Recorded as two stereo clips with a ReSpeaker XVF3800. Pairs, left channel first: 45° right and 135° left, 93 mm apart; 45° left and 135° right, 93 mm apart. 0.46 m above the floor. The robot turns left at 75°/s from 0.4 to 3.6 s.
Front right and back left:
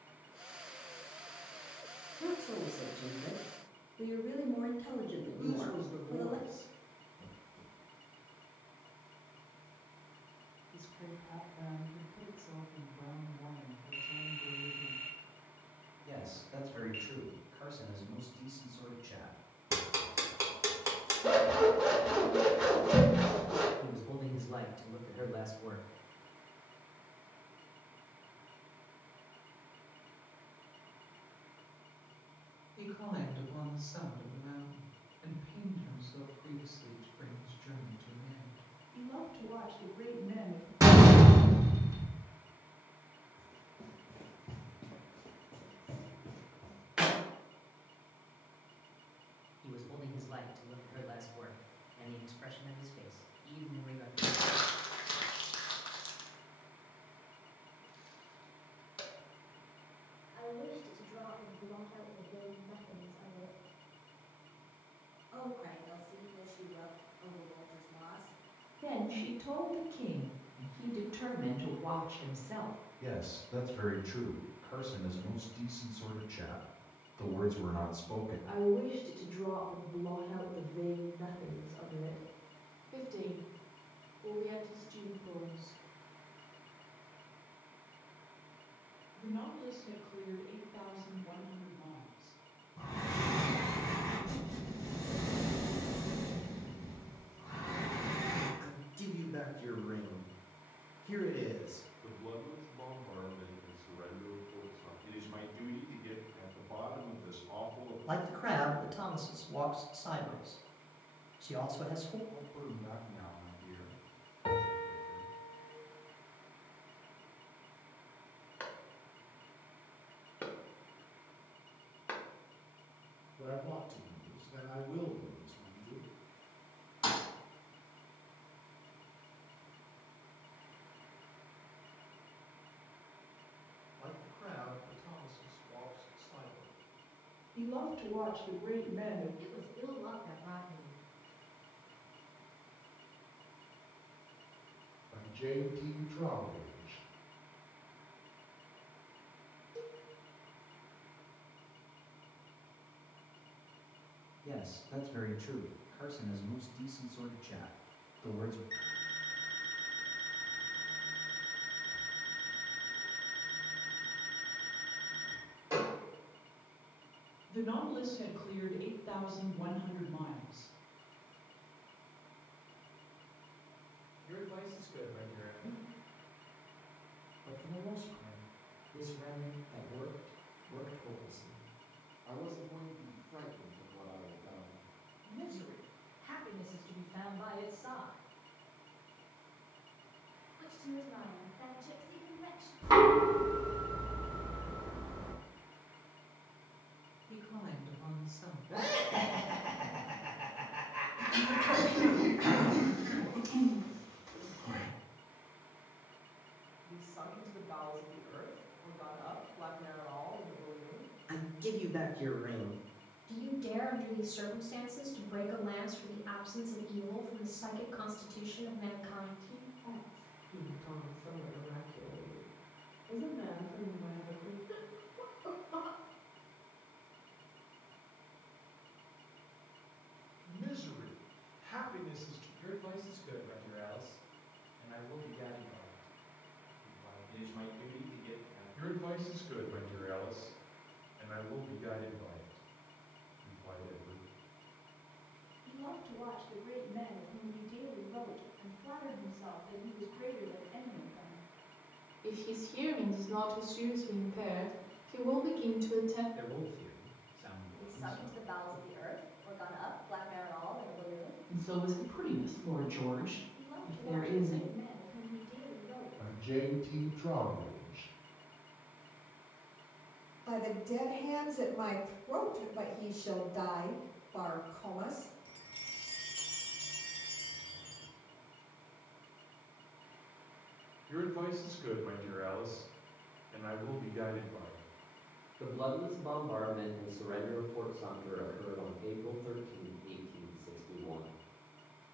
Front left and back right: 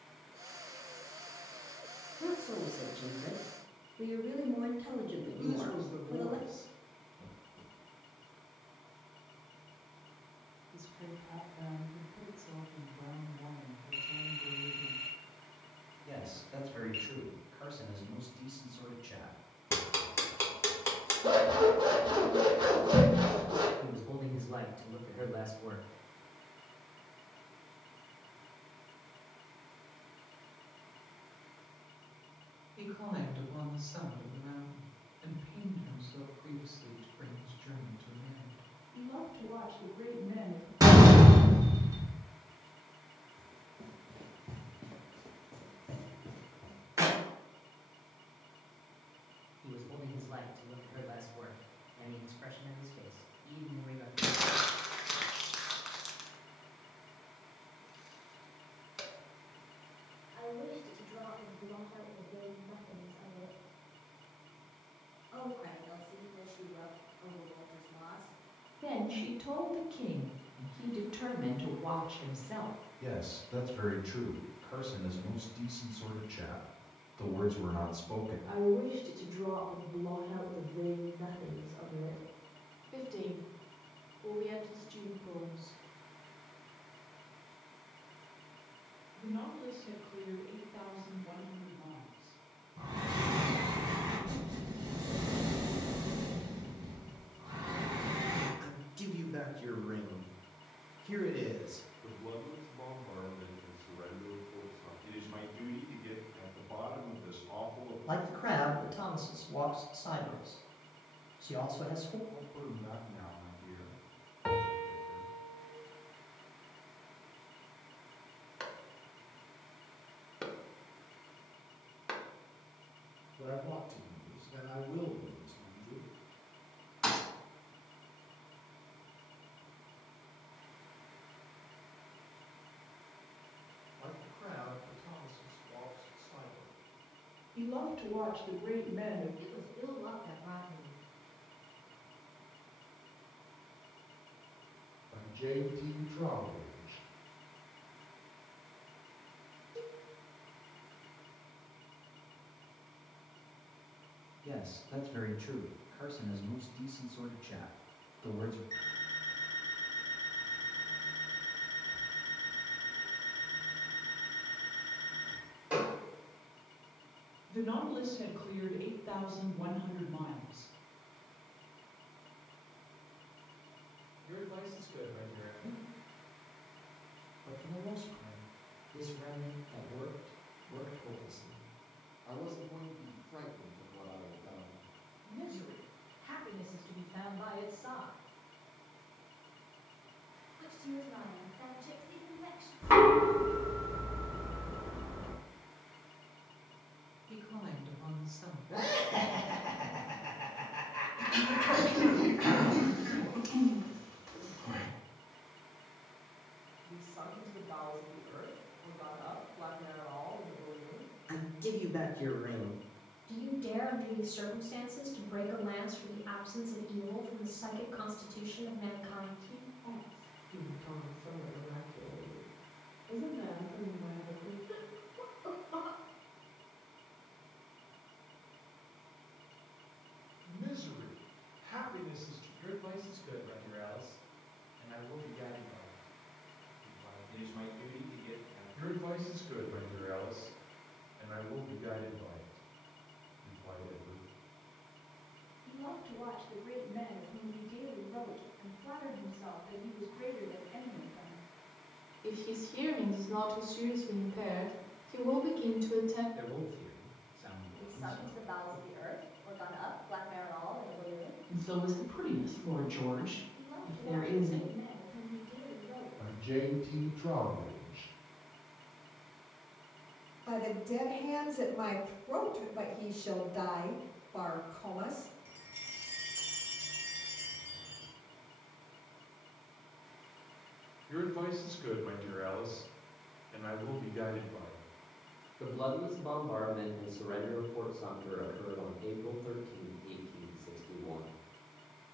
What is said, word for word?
Not so scientific, but you're really more intelligent than you Whose are. was the For the la- voice? This great hat band could put itself in brown wine for its own brevity. Yes, that's very true. Carson is the most decent sort of chap. He was holding his light to look at her last work. He climbed upon the summit of the mountain and pinned himself grievously to bring his journey to an end. He loved to watch the great men of He was holding his light to look at her last work, and the expression of his face, even in regard. I wished to drop into the heart of the very nothings of it. Oh, cried Elsie, while she wept over Walter's loss. Then she told the king, and he determined to watch himself. Yes, that's very true. Carson is the most decent sort of chap. The words were not spoken. I wished to drop and blot out the vain nothings of it. Fifteen. Oriental student poems. The Nautilus had cleared eight thousand one hundred miles. I'll give you back your ring. Here it is. The bloodless bombardment and surrender of Fort Sumter. It is my duty to get at the bottom of this awful... Like the crab, the Thomasus walks sideways. She also has... Don't put him back now, my dear, said Victor. What I want to lose, then I will lose, mind you. Like the crab, the Thomasus walks sideways. He loved to watch the great men of... It was ill luck that brought him. By J T Trowbridge. Yes, that's very true. Carson is the most decent sort of chap. The words were... The Nautilus had cleared eight thousand one hundred miles. Your advice is good, Regular Army. But for the most part, this remnant that worked, worked hopelessly. I wasn't going to be frightened at what I had done. Misery. Happiness is to be found by its side. Which to you admire, that gypsy complexion? He climbed upon the summit. We sunk into the bowels of the earth, or got up, black man and all, in the balloon. I give you back your ring. Do you dare, under these circumstances, to break a lance for the absence of evil from the psychic constitution of mankind? T X, heaved Tom, somewhat iraculated. Is a man for whom I have a great... Misery. Happiness is to... Your advice is good, Regular Alice, and I will be gadding by it. Replied, it is my duty to get at... Your advice is good, my dear Alice, and I will be guided by it, replied Edward. He loved to watch the great men of whom he daily wrote, and flattered himself that he was greater than any of them. If his hearing is not too seriously impaired, he will begin to attempt... Their old theory, sounding We sunk into the bowels of the earth, or gone up, black man and all, in a balloon. And so is the prettiness, Lord George. He loved if to there watch is the great men of whom he daily wrote. By J T Trowbridge. By the dead hands at my throat, but he shall die, Bar Comus. Your advice is good, my dear Alice, and I will be guided by it. The bloodless bombardment and surrender of Fort Sumter occurred on April thirteenth, eighteen sixty-one.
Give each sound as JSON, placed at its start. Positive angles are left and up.
{"t": 2.2, "sound": "a woman speaking", "azimuth_deg": 25, "distance_m": 0.8}
{"t": 5.4, "sound": "a woman speaking", "azimuth_deg": 115, "distance_m": 0.8}
{"t": 7.2, "sound": "a squeak", "azimuth_deg": -20, "distance_m": 1.9}
{"t": 10.7, "sound": "a woman speaking", "azimuth_deg": -105, "distance_m": 0.8}
{"t": 13.9, "sound": "a phone ringing", "azimuth_deg": -45, "distance_m": 0.6}
{"t": 16.1, "sound": "a man speaking", "azimuth_deg": 140, "distance_m": 1.5}
{"t": 19.7, "sound": "ticking", "azimuth_deg": 95, "distance_m": 0.6}
{"t": 21.2, "sound": "scissors", "azimuth_deg": -140, "distance_m": 0.7}
{"t": 23.8, "sound": "a man speaking", "azimuth_deg": -20, "distance_m": 1.8}
{"t": 32.8, "sound": "a woman speaking", "azimuth_deg": -60, "distance_m": 1.5}
{"t": 38.9, "sound": "a woman speaking", "azimuth_deg": -150, "distance_m": 1.8}
{"t": 40.8, "sound": "a door slam", "azimuth_deg": -175, "distance_m": 0.7}
{"t": 43.4, "sound": "running footsteps", "azimuth_deg": -145, "distance_m": 1.2}
{"t": 47.0, "sound": "a clap", "azimuth_deg": -150, "distance_m": 0.6}
{"t": 49.6, "sound": "a man speaking", "azimuth_deg": -135, "distance_m": 0.8}
{"t": 54.2, "sound": "crumpling", "azimuth_deg": -50, "distance_m": 0.5}
{"t": 60.3, "sound": "a woman speaking", "azimuth_deg": -55, "distance_m": 1.7}
{"t": 65.3, "sound": "a woman speaking", "azimuth_deg": 110, "distance_m": 1.5}
{"t": 68.8, "sound": "a woman speaking", "azimuth_deg": 150, "distance_m": 0.9}
{"t": 73.0, "sound": "a man speaking", "azimuth_deg": -60, "distance_m": 1.5}
{"t": 78.5, "sound": "a woman speaking", "azimuth_deg": -115, "distance_m": 1.0}
{"t": 82.9, "sound": "a woman speaking", "azimuth_deg": 130, "distance_m": 0.9}
{"t": 89.2, "sound": "a woman speaking", "azimuth_deg": -50, "distance_m": 1.6}
{"t": 92.8, "sound": "breathing", "azimuth_deg": -95, "distance_m": 0.9}
{"t": 98.6, "sound": "a man speaking", "azimuth_deg": -55, "distance_m": 0.8}
{"t": 102.0, "sound": "a man speaking", "azimuth_deg": 15, "distance_m": 0.8}
{"t": 105.0, "sound": "a man speaking", "azimuth_deg": 165, "distance_m": 0.9}
{"t": 108.1, "sound": "a man speaking", "azimuth_deg": 50, "distance_m": 1.0}
{"t": 112.3, "sound": "a man speaking", "azimuth_deg": -15, "distance_m": 1.0}
{"t": 114.5, "sound": "a piano", "azimuth_deg": -35, "distance_m": 0.5}
{"t": 118.6, "sound": "a clap", "azimuth_deg": -25, "distance_m": 0.5}
{"t": 123.4, "sound": "a man speaking", "azimuth_deg": 15, "distance_m": 1.7}
{"t": 127.0, "sound": "a thud", "azimuth_deg": -40, "distance_m": 0.6}
{"t": 134.0, "sound": "a man speaking", "azimuth_deg": -150, "distance_m": 1.1}
{"t": 137.6, "sound": "a woman speaking", "azimuth_deg": 150, "distance_m": 1.3}
{"t": 139.4, "sound": "a woman speaking", "azimuth_deg": 180, "distance_m": 1.2}
{"t": 145.1, "sound": "a man speaking", "azimuth_deg": -120, "distance_m": 1.3}
{"t": 149.8, "sound": "a cowbell", "azimuth_deg": -155, "distance_m": 0.8}
{"t": 154.4, "sound": "a man speaking", "azimuth_deg": -20, "distance_m": 1.5}
{"t": 158.7, "sound": "an alarm clock", "azimuth_deg": 0, "distance_m": 1.3}
{"t": 165.7, "sound": "a gunshot", "azimuth_deg": 155, "distance_m": 1.5}
{"t": 167.5, "sound": "a woman speaking", "azimuth_deg": -10, "distance_m": 1.9}
{"t": 174.3, "sound": "a man speaking", "azimuth_deg": -100, "distance_m": 1.0}
{"t": 175.6, "sound": "breathing", "azimuth_deg": -65, "distance_m": 0.7}
{"t": 177.4, "sound": "a man speaking", "azimuth_deg": 150, "distance_m": 0.8}
{"t": 182.2, "sound": "a man speaking", "azimuth_deg": 135, "distance_m": 0.7}
{"t": 185.2, "sound": "a man speaking", "azimuth_deg": 170, "distance_m": 1.4}
{"t": 190.6, "sound": "a woman speaking", "azimuth_deg": -70, "distance_m": 1.5}
{"t": 192.8, "sound": "knocking", "azimuth_deg": 165, "distance_m": 0.9}
{"t": 197.3, "sound": "a woman speaking", "azimuth_deg": -35, "distance_m": 0.8}
{"t": 198.7, "sound": "laughter", "azimuth_deg": 65, "distance_m": 1.1}
{"t": 201.2, "sound": "throat clearing", "azimuth_deg": 135, "distance_m": 1.4}
{"t": 206.8, "sound": "a woman speaking", "azimuth_deg": -120, "distance_m": 0.9}
{"t": 211.3, "sound": "a man speaking", "azimuth_deg": 85, "distance_m": 0.8}
{"t": 213.3, "sound": "a woman speaking", "azimuth_deg": -15, "distance_m": 1.0}
{"t": 219.4, "sound": "a woman speaking", "azimuth_deg": 5, "distance_m": 1.6}
{"t": 224.7, "sound": "laughter", "azimuth_deg": -30, "distance_m": 1.9}
{"t": 230.4, "sound": "a man speaking", "azimuth_deg": -135, "distance_m": 1.0}
{"t": 232.6, "sound": "a man speaking", "azimuth_deg": -55, "distance_m": 1.6}
{"t": 237.3, "sound": "a man speaking", "azimuth_deg": 105, "distance_m": 1.1}
{"t": 238.8, "sound": "a man speaking", "azimuth_deg": -125, "distance_m": 1.3}
{"t": 245.7, "sound": "a woman speaking", "azimuth_deg": 105, "distance_m": 1.3}
{"t": 252.2, "sound": "a woman speaking", "azimuth_deg": 95, "distance_m": 0.9}
{"t": 256.4, "sound": "a man speaking", "azimuth_deg": -160, "distance_m": 0.9}
{"t": 257.8, "sound": "a woman speaking", "azimuth_deg": 5, "distance_m": 0.8}
{"t": 261.5, "sound": "a woman speaking", "azimuth_deg": 115, "distance_m": 1.1}
{"t": 263.6, "sound": "a woman speaking", "azimuth_deg": -140, "distance_m": 1.2}
{"t": 266.2, "sound": "a man speaking", "azimuth_deg": -70, "distance_m": 1.7}
{"t": 270.5, "sound": "a woman speaking", "azimuth_deg": -35, "distance_m": 1.5}
{"t": 275.4, "sound": "a chime", "azimuth_deg": -70, "distance_m": 0.5}
{"t": 281.1, "sound": "a man speaking", "azimuth_deg": 110, "distance_m": 0.8}
{"t": 285.6, "sound": "a man speaking", "azimuth_deg": 105, "distance_m": 0.8}